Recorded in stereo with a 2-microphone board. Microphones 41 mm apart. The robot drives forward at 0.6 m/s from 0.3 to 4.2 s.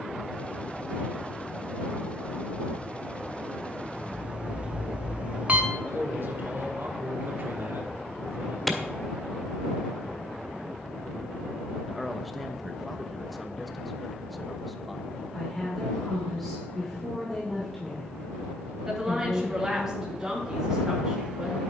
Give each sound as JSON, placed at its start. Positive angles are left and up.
{"t": 4.0, "sound": "an alarm clock", "side_deg": -35, "distance_m": 1.4}
{"t": 5.7, "sound": "a man speaking", "side_deg": -65, "distance_m": 2.5}
{"t": 8.7, "sound": "a clap", "side_deg": 5, "distance_m": 1.6}
{"t": 11.9, "sound": "a man speaking", "side_deg": 0, "distance_m": 0.8}
{"t": 15.3, "sound": "a woman speaking", "side_deg": 5, "distance_m": 2.5}
{"t": 18.9, "sound": "a woman speaking", "side_deg": -10, "distance_m": 6.0}